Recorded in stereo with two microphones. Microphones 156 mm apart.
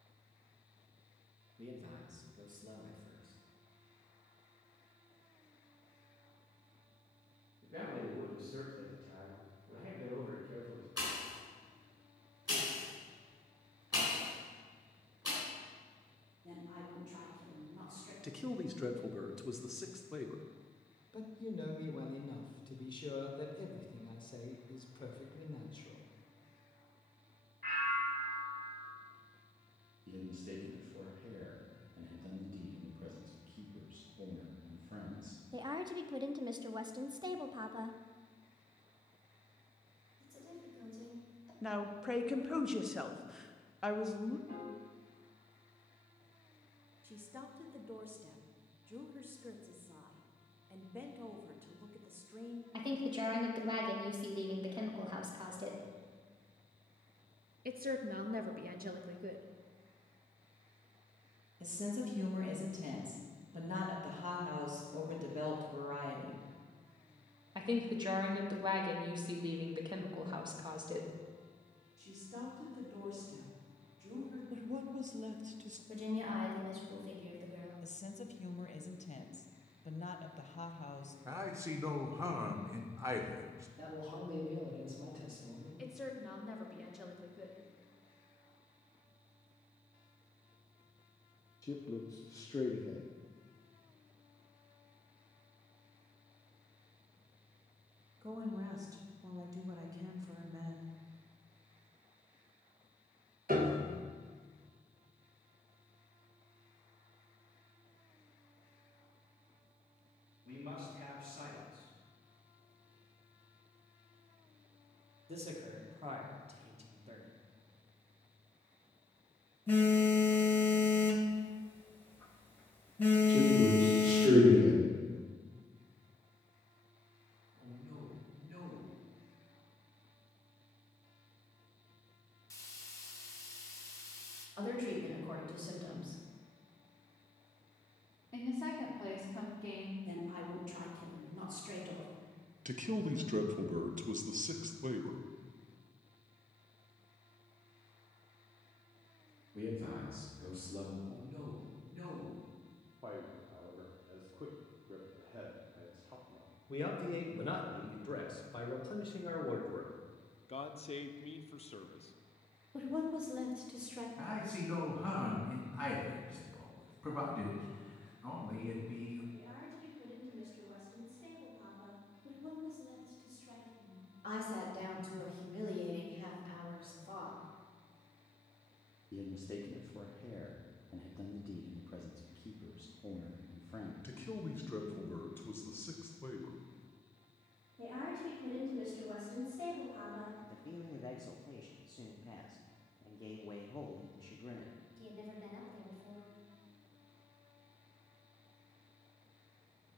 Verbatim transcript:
Be advised, go slow at first. The family wouldn't search at the time. When I had to go over it carefully. Then I will try him, not strip. To kill these dreadful birds was the sixth labor. But you know me well enough to be sure that everything I say is perfectly natural. He had mistaken it for a hare, and had done the deed in the presence of keepers, owner, and friends. They are to be put into Mister Weston's stable, Papa. It's a difficulty. Now, pray compose yourself. I was... She stopped at the doorstep, drew her skirts aside, and bent over to look at the strange... I think the jarring of the wagon you see leaving the chemical house caused it. It's certain I'll never be angelically good. His sense of humor is intense, but not of the hothouse, overdeveloped variety. I think the jarring of the wagon you see leaving the chemical house caused it. She stopped at the doorstep, drew her... But what was left to... Virginia eyed the miserable figure of the girl. The sense of humor is intense, but not of the hothouse. I see no harm in either. That will hardly avail against my testimony. It's certain I'll never be angelically good. Chip looks straight ahead. Go and rest while I do what I can for a man. We must have silence. This occurred prior to eighteen thirty. Other treatment according to symptoms. In the second place comes game. Then I will try him, not straight over. To kill these dreadful birds was the sixth labor. We advise, go slow. Oh, no, no. Fight, however, as quick grip ahead as top line. We obviate monotony in dress by replenishing our wardrobe. God saved me for service. But what was left to strike? I see no harm in either, Mister Paul, provided only it be. We are to be put into Mister Weston's stable, Papa. But what was left to strike him? I sat down to a humiliating half hour's thought. He had mistaken it for a hare, and had done the deed in the presence of keepers, owner, and friend. To kill these dreadful birds was the sixth labor. They are to be put into Mister Weston's stable, Papa. The feeling of exultation soon passed, and gave way wholly to chagrin. He had never been out there before.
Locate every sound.
1.6 s a man speaking: 40° right (ahead or behind), 1.2 m; by 3.4 s 70° right (ahead or behind), 1.5 m
7.6 s a man speaking: 80° right, 1.7 m
11.0 s a pop: 25° right (ahead or behind), 4 m
16.4 s a woman speaking: 50° right (ahead or behind), 2 m
18.2 s a man speaking: 5° right (ahead or behind), 0.5 m
21.1 s a man speaking: 30° left (ahead or behind), 1.1 m
27.6 s a bell: 80° right, 3.5 m
30.1 s a man speaking: 60° right (ahead or behind), 1.2 m
35.5 s a woman speaking: 25° right (ahead or behind), 0.5 m
40.2 s a woman speaking: 30° right (ahead or behind), 4 m
41.6 s a woman speaking: 5° right (ahead or behind), 0.7 m
44.5 s a piano: 40° right (ahead or behind), 3.5 m
47.0 s a woman speaking: 15° right (ahead or behind), 1.0 m
52.7 s a woman speaking: 30° right (ahead or behind), 1.3 m
57.6 s a woman speaking: 70° right (ahead or behind), 0.6 m
61.6 s a woman speaking: 50° right (ahead or behind), 1.5 m
67.5 s a woman speaking: 30° right (ahead or behind), 1.1 m
72.0 s a woman speaking: 50° right (ahead or behind), 2.5 m
74.5 s a woman speaking: 50° right (ahead or behind), 0.8 m
75.9 s a woman speaking: 45° right (ahead or behind), 2 m
77.8 s a woman speaking: 50° left (ahead or behind), 0.7 m
81.2 s a man speaking: 20° right (ahead or behind), 0.8 m
83.8 s a man speaking: 65° right (ahead or behind), 3.5 m
85.8 s a woman speaking: centre (ahead or behind), 1.4 m
91.6 s a man speaking: 20° left (ahead or behind), 0.5 m
98.2 s a woman speaking: 20° right (ahead or behind), 1.0 m
103.5 s a piano: 65° right (ahead or behind), 1.0 m
110.5 s a man speaking: 75° right (ahead or behind), 2 m
115.3 s a man speaking: 40° right (ahead or behind), 1.2 m
119.7 s a phone buzzing: 10° left (ahead or behind), 0.8 m
123.3 s a man speaking: 55° right (ahead or behind), 3.5 m
127.5 s a man speaking: 75° right (ahead or behind), 3 m
132.5 s frying: 20° left (ahead or behind), 1.0 m
134.6 s a woman speaking: 30° right (ahead or behind), 2.5 m
138.3 s a woman speaking: 20° left (ahead or behind), 1.1 m
140.1 s a woman speaking: 55° right (ahead or behind), 2 m
142.7 s a man speaking: 55° right (ahead or behind), 0.6 m
149.5 s a man speaking: 75° right (ahead or behind), 2.5 m
151.0 s a man speaking: 75° right (ahead or behind), 2.5 m
153.0 s a man speaking: 30° right (ahead or behind), 0.9 m
156.7 s a man speaking: 30° left (ahead or behind), 1.2 m
160.5 s a man speaking: 40° left (ahead or behind), 0.5 m
162.7 s a woman speaking: 5° right (ahead or behind), 1.4 m
164.2 s a man speaking: 15° right (ahead or behind), 1.8 m
169.3 s a woman speaking: 45° right (ahead or behind), 3.5 m
172.2 s a woman speaking: 80° right, 3.5 m
174.2 s a woman speaking: 70° right (ahead or behind), 2.5 m
179.1 s a man speaking: 15° left (ahead or behind), 0.7 m
184.0 s a man speaking: 15° left (ahead or behind), 0.7 m
187.8 s a woman speaking: 50° right (ahead or behind), 2 m
190.4 s a man speaking: 25° left (ahead or behind), 0.7 m
195.0 s a woman speaking: 65° right (ahead or behind), 3 m